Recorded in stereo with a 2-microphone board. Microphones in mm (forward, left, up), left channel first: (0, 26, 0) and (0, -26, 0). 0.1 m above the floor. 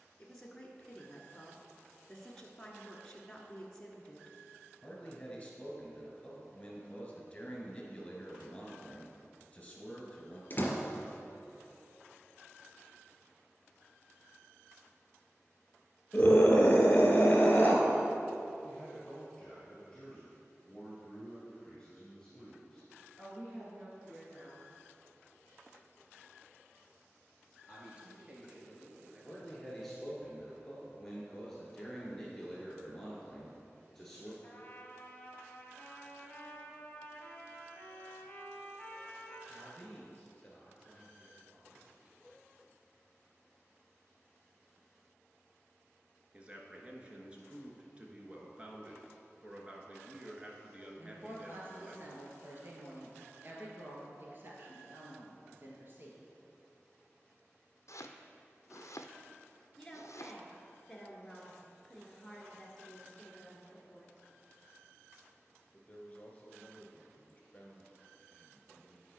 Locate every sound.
0.2 s a woman speaking: 15° left (ahead or behind), 1.1 m
4.8 s a man speaking: 20° left (ahead or behind), 1.8 m
10.5 s a door slam: 35° left (ahead or behind), 1.3 m
16.1 s a scream: 25° left (ahead or behind), 1.3 m
18.6 s a man speaking: 15° left (ahead or behind), 2.5 m
23.2 s a woman speaking: 20° right (ahead or behind), 1.5 m
27.7 s a man speaking: 20° right (ahead or behind), 2 m
29.2 s a man speaking: 10° left (ahead or behind), 1.5 m
34.4 s a trumpet: 30° left (ahead or behind), 1.5 m
39.5 s a man speaking: 15° left (ahead or behind), 1.6 m
46.3 s a man speaking: 20° right (ahead or behind), 1.1 m
51.0 s a woman speaking: 45° right (ahead or behind), 2.0 m
57.9 s chopping: 80° left, 0.6 m
59.8 s a woman speaking: 5° left (ahead or behind), 1.6 m
65.7 s a man speaking: 30° left (ahead or behind), 1.2 m